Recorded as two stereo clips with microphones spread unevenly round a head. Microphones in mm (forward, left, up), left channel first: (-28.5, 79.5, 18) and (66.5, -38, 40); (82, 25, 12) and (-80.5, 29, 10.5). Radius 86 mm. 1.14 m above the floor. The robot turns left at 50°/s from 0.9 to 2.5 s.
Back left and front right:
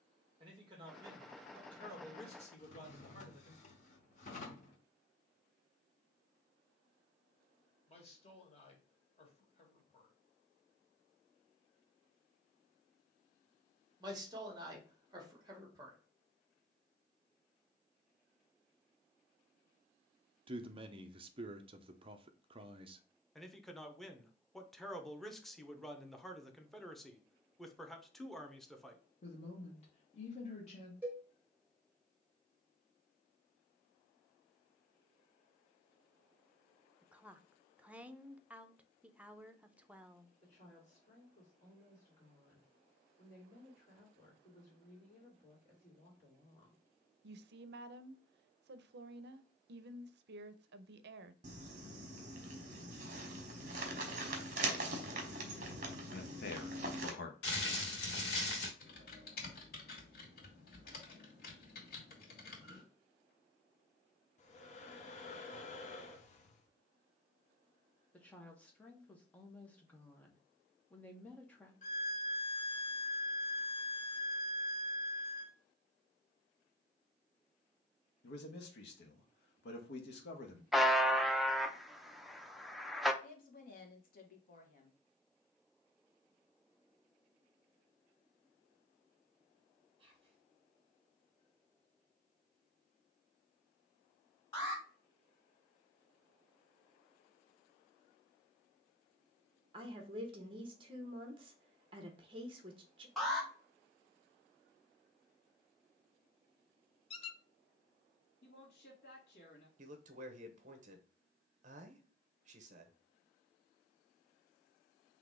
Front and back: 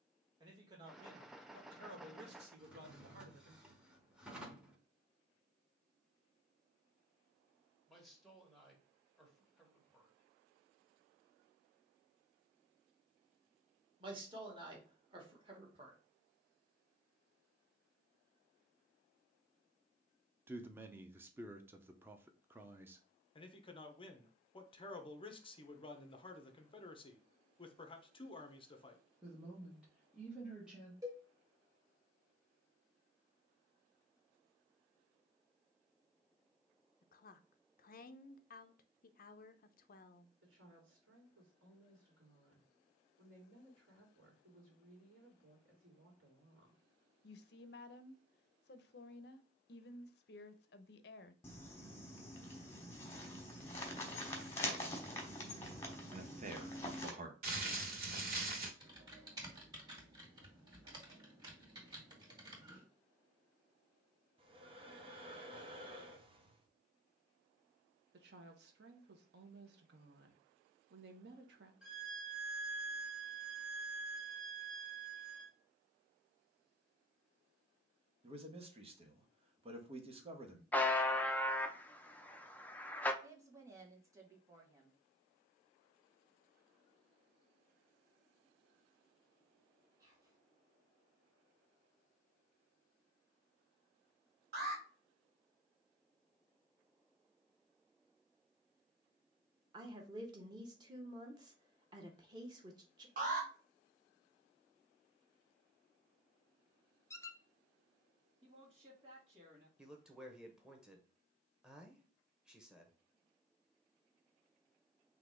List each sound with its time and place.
0.4 s a man speaking: 115° right, 1.9 m; by 3.6 s 165° left, 1.9 m
2.6 s a drawer: 95° left, 1.0 m
7.9 s a man speaking: 90° left, 2.0 m
14.0 s a man speaking: 120° right, 1.4 m
20.5 s a man speaking: 105° right, 0.6 m
23.4 s a man speaking: 50° left, 0.9 m
29.2 s a woman speaking: 95° left, 1.5 m
31.0 s a cowbell: 115° right, 1.0 m
37.0 s a woman speaking: 35° left, 0.6 m
40.4 s a woman speaking: 170° right, 2 m
47.2 s a woman speaking: 35° right, 0.5 m
51.4 s crumpling: 75° right, 1.0 m
56.1 s a man speaking: 135° left, 1.1 m
57.4 s crumpling: 150° left, 1.8 m
58.8 s typing on a keyboard: 115° left, 2.5 m
64.4 s breathing: 130° left, 1.1 m
68.1 s a woman speaking: 150° right, 0.9 m
71.8 s a violin: 90° left, 1.8 m
78.2 s a man speaking: 125° left, 1.1 m
80.7 s a buzzer: 60° left, 0.6 m
83.2 s a woman speaking: 110° left, 1.5 m
90.0 s whispering: 110° right, 1.7 m
94.5 s an alarm: 170° right, 2.5 m
99.7 s a woman speaking: 115° right, 1.0 m
103.2 s an alarm: 145° right, 1.2 m
107.1 s a squeak: 75° left, 0.6 m
108.4 s a man speaking: 115° left, 1.7 m
109.8 s a man speaking: 95° right, 0.9 m